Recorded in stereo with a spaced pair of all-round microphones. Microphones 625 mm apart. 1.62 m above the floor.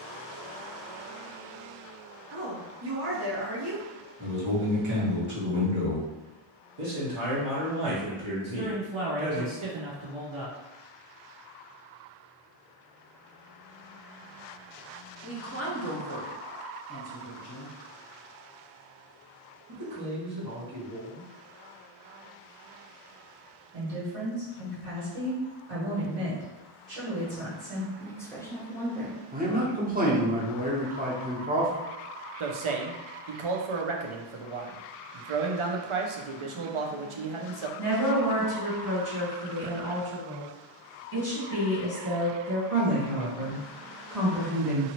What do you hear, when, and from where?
2.3 s a woman speaking: 40° right (ahead or behind), 0.7 m
4.2 s a man speaking: 30° right (ahead or behind), 1.6 m
6.8 s a man speaking: 55° right (ahead or behind), 0.9 m
8.4 s a man speaking: 55° right (ahead or behind), 0.6 m
15.2 s a woman speaking: 25° left (ahead or behind), 0.8 m
19.7 s a man speaking: 35° right (ahead or behind), 1.3 m
23.7 s a woman speaking: 45° right (ahead or behind), 1.5 m
28.0 s a woman speaking: 5° left (ahead or behind), 0.7 m
29.3 s a man speaking: 15° right (ahead or behind), 0.7 m
32.4 s a man speaking: 55° right (ahead or behind), 0.6 m
37.8 s a woman speaking: 30° right (ahead or behind), 1.8 m
42.7 s a woman speaking: 5° right (ahead or behind), 1.3 m